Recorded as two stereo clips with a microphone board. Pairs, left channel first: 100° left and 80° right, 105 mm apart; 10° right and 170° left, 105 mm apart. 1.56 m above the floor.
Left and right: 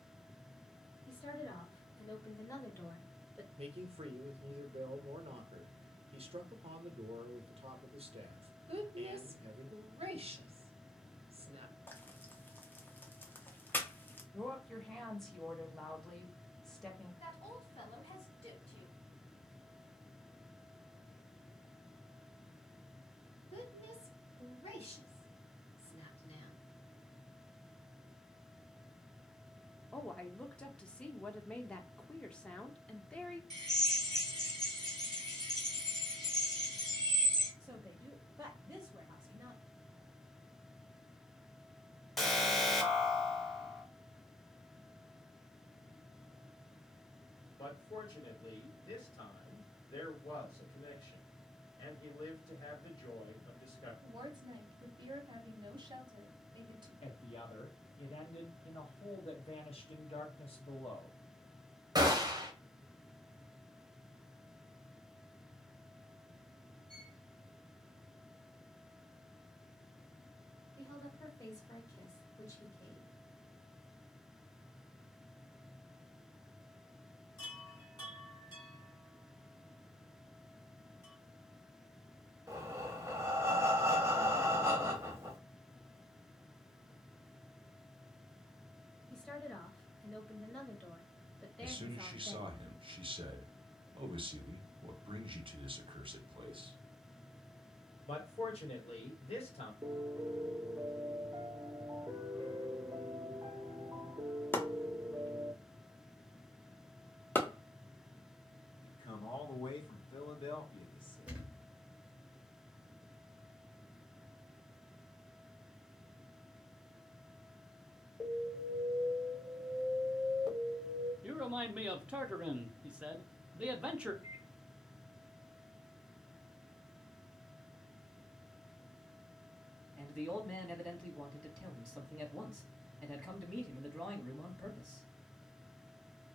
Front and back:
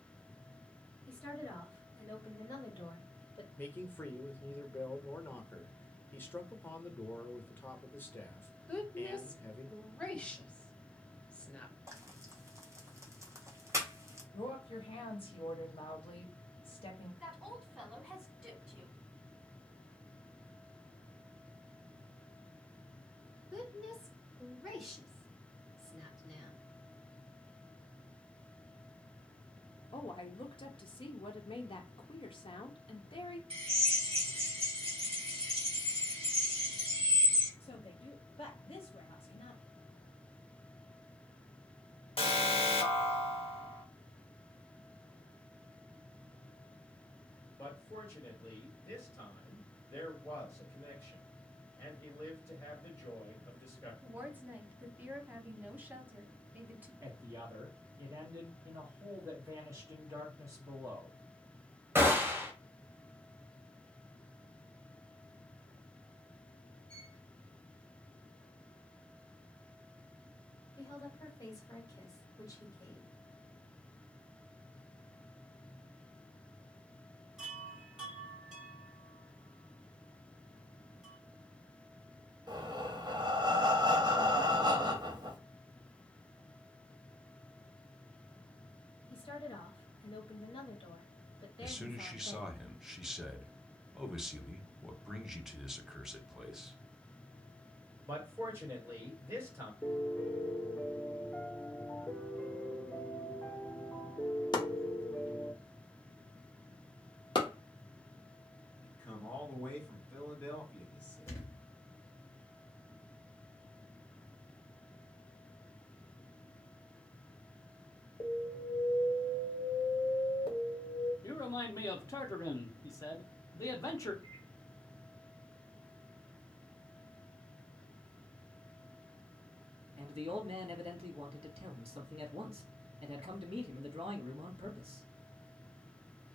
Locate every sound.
1.1 s a woman speaking: 65° left, 1.5 m; by 3.5 s 5° right, 0.6 m
3.6 s a man speaking: 85° right, 0.6 m
8.7 s a woman speaking: 90° right, 0.7 m
11.9 s frying: 155° left, 0.5 m
14.3 s a woman speaking: 15° left, 0.8 m
17.2 s a woman speaking: 90° left, 1.7 m
23.5 s a woman speaking: 80° left, 1.2 m
29.9 s a woman speaking: 20° left, 0.5 m
33.5 s a drill: 150° left, 1.1 m
37.6 s a woman speaking: 5° right, 0.7 m
42.2 s an alarm: 10° left, 0.6 m
47.6 s a man speaking: 55° left, 1.4 m
54.0 s a woman speaking: 120° right, 0.6 m
57.0 s a man speaking: 110° left, 0.8 m
62.0 s a gunshot: 125° right, 0.6 m
66.9 s a violin: 70° left, 1.5 m
70.8 s a woman speaking: 40° left, 1.2 m
77.4 s a chime: 90° left, 1.6 m
82.5 s breathing: 140° right, 0.5 m
89.1 s a woman speaking: 15° left, 0.9 m
91.6 s a man speaking: 105° right, 0.6 m
98.1 s a man speaking: 105° left, 1.1 m
99.8 s a piano: 60° right, 0.6 m
104.5 s chopping: 30° left, 0.5 m
108.8 s a man speaking: 65° left, 0.9 m
111.3 s a thud: 15° right, 0.9 m
118.2 s an alarm: straight ahead, 0.8 m
121.2 s a man speaking: 5° right, 0.5 m
124.2 s a microwave: 135° left, 1.0 m
130.0 s a man speaking: straight behind, 0.8 m